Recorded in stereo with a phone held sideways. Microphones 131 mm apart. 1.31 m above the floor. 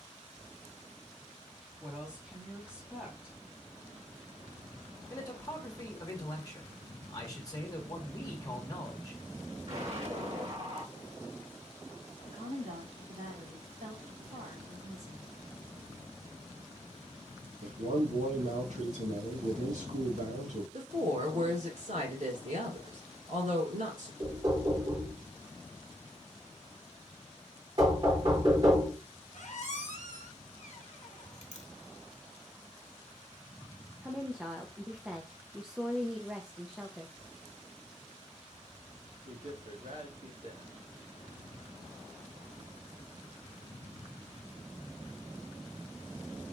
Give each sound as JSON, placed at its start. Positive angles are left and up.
{"t": 1.8, "sound": "a woman speaking", "side_deg": -10, "distance_m": 2.0}
{"t": 5.1, "sound": "a man speaking", "side_deg": 30, "distance_m": 1.3}
{"t": 9.7, "sound": "an explosion", "side_deg": -55, "distance_m": 1.6}
{"t": 12.3, "sound": "a woman speaking", "side_deg": -75, "distance_m": 2.0}
{"t": 17.6, "sound": "a man speaking", "side_deg": -75, "distance_m": 1.7}
{"t": 20.7, "sound": "a woman speaking", "side_deg": -75, "distance_m": 2.0}
{"t": 24.2, "sound": "knocking", "side_deg": -40, "distance_m": 2.5}
{"t": 29.3, "sound": "a squeak", "side_deg": 60, "distance_m": 0.9}
{"t": 34.0, "sound": "a woman speaking", "side_deg": -5, "distance_m": 0.6}
{"t": 39.2, "sound": "a man speaking", "side_deg": -60, "distance_m": 1.4}